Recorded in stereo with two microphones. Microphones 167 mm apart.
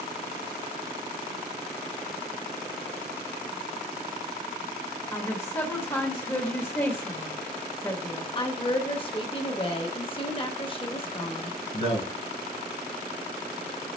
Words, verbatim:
I have several times heard you say so, said Leah. I heard her sweeping away, and soon after she was gone. No.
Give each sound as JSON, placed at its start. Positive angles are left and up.
{"t": 5.1, "sound": "a woman speaking", "side_deg": 15, "distance_m": 1.4}
{"t": 8.3, "sound": "a woman speaking", "side_deg": 30, "distance_m": 0.9}
{"t": 11.7, "sound": "a man speaking", "side_deg": -40, "distance_m": 2.0}